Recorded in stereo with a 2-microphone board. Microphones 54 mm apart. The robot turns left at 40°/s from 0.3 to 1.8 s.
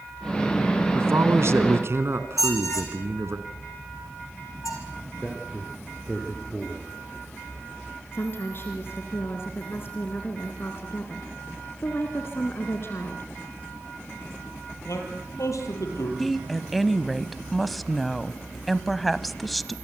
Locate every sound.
0.9 s a man speaking: 65° right, 2 m; by 3.4 s 100° right, 2 m
2.4 s a squeak: 80° left, 4.5 m
5.2 s a man speaking: 15° left (ahead or behind), 4 m
8.1 s a woman speaking: 45° left (ahead or behind), 2.5 m
14.8 s a man speaking: 75° left (ahead or behind), 7 m
16.2 s a woman speaking: centre (ahead or behind), 1.0 m